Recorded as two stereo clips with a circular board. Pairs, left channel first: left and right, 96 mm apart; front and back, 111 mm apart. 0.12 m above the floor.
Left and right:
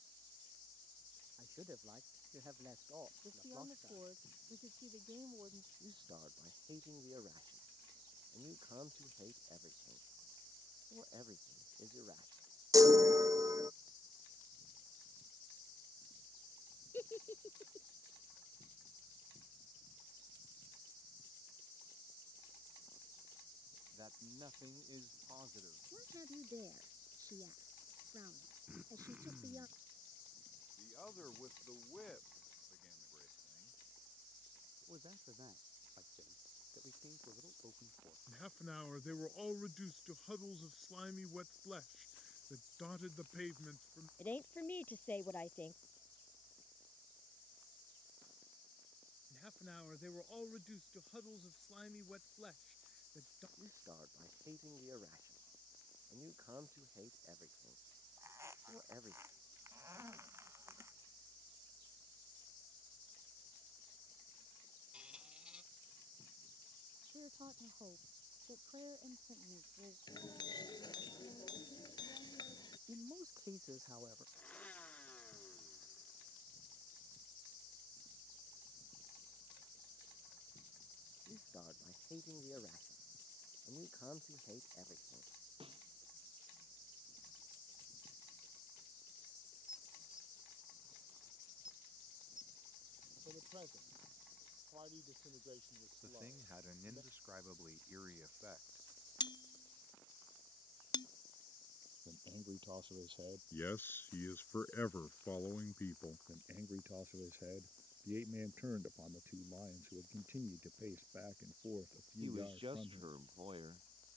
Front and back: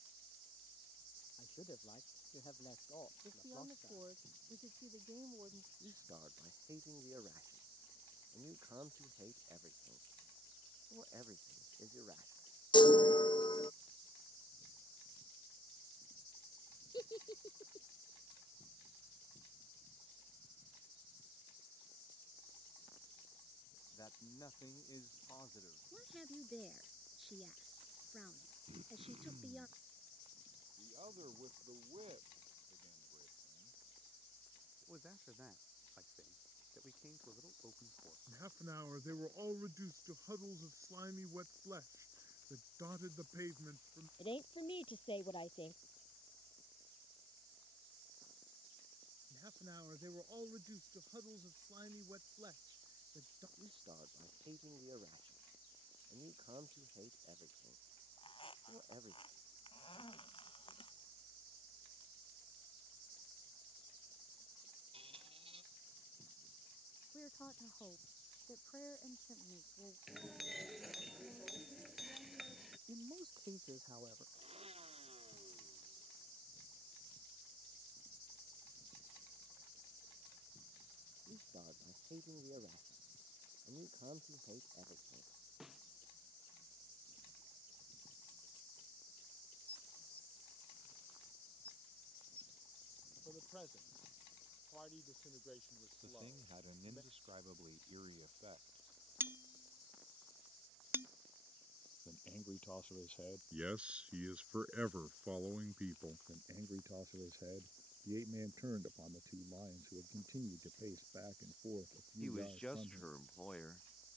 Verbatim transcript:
I should have liked to have left off. If you're on the fort, we could see the game wardens. You start by hating the irrational, and you come to hate everything. For everything is irrational. That nothing is positive. What have you there? She asked, frowning, as she took the young... The other with the whip, began the brave thing. It was after that, I think, that we came to a little open fort. In half an hour, they were all reduced to huddles of slimy, wet flesh that dotted the pavement from... It ain't for me to say what I think. In half an hour, they were all reduced to huddles of slimy, wet flesh that dot... You start by hating the irrational, and you come to hate everything. For everything. We are taught to hope that prayer and penitence will... In most cases, however... You start by hating the irrational, and you come to hate everything. For the present, party disintegration was slow. The thing had an indescribably eerie effect. An angry toss of his head. Yes, he is forever following people. An angry toss of his head. The ape-man turned upon the two lions who had continued to pace back and forth a few yards from him. He was just her employer.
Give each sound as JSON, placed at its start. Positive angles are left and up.
{"t": 1.4, "sound": "a man speaking", "azimuth_deg": -35}
{"t": 3.2, "sound": "a woman speaking", "azimuth_deg": -130}
{"t": 5.8, "sound": "a man speaking", "azimuth_deg": -120}
{"t": 12.7, "sound": "a chime", "azimuth_deg": -40}
{"t": 16.9, "sound": "a giggle", "azimuth_deg": 30}
{"t": 23.9, "sound": "a man speaking", "azimuth_deg": -50}
{"t": 25.9, "sound": "a woman speaking", "azimuth_deg": -90}
{"t": 28.7, "sound": "throat clearing", "azimuth_deg": -165}
{"t": 30.8, "sound": "a man speaking", "azimuth_deg": 175}
{"t": 34.8, "sound": "a man speaking", "azimuth_deg": -100}
{"t": 38.3, "sound": "a man speaking", "azimuth_deg": 180}
{"t": 44.2, "sound": "a woman speaking", "azimuth_deg": 20}
{"t": 49.3, "sound": "a man speaking", "azimuth_deg": 175}
{"t": 53.6, "sound": "a man speaking", "azimuth_deg": -145}
{"t": 58.2, "sound": "a squeak", "azimuth_deg": -30}
{"t": 64.9, "sound": "a squeak", "azimuth_deg": -170}
{"t": 67.1, "sound": "a woman speaking", "azimuth_deg": -75}
{"t": 70.1, "sound": "a clink", "azimuth_deg": 90}
{"t": 72.9, "sound": "a man speaking", "azimuth_deg": -135}
{"t": 74.3, "sound": "a blender", "azimuth_deg": 165}
{"t": 81.3, "sound": "a man speaking", "azimuth_deg": 180}
{"t": 85.6, "sound": "a snare drum", "azimuth_deg": -95}
{"t": 89.7, "sound": "dishes clattering", "azimuth_deg": -10}
{"t": 93.2, "sound": "a man speaking", "azimuth_deg": -90}
{"t": 96.0, "sound": "a man speaking", "azimuth_deg": -155}
{"t": 99.2, "sound": "a bell", "azimuth_deg": 115}
{"t": 102.0, "sound": "a man speaking", "azimuth_deg": -80}
{"t": 103.5, "sound": "a man speaking", "azimuth_deg": 115}
{"t": 106.3, "sound": "a man speaking", "azimuth_deg": -145}
{"t": 112.2, "sound": "a man speaking", "azimuth_deg": -85}